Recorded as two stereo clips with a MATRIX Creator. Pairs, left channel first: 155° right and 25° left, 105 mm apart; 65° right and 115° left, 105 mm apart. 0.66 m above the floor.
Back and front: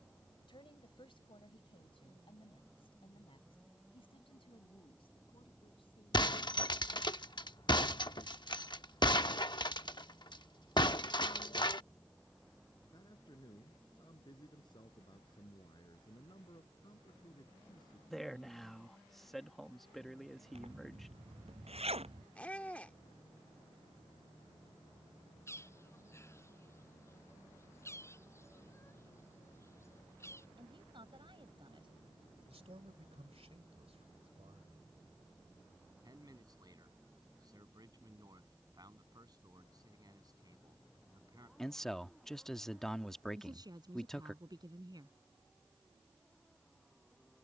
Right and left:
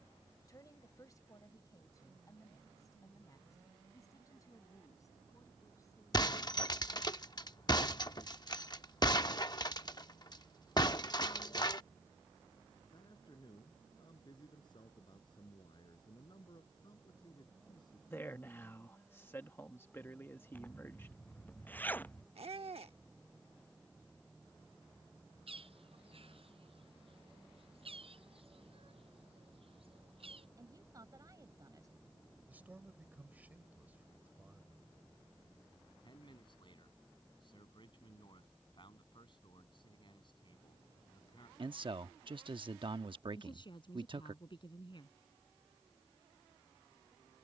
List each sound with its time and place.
0.5 s a woman speaking: 125° right
6.1 s breaking glass: 115° right
12.9 s a man speaking: 110° right
18.1 s a man speaking: 75° right
20.5 s a zipper: 5° left
22.4 s a squeak: 125° left
25.5 s a bird: 140° left
30.6 s a woman speaking: 60° left
32.5 s a man speaking: 40° left
36.0 s a man speaking: 30° right
41.6 s a man speaking: 120° left
43.3 s a woman speaking: 25° right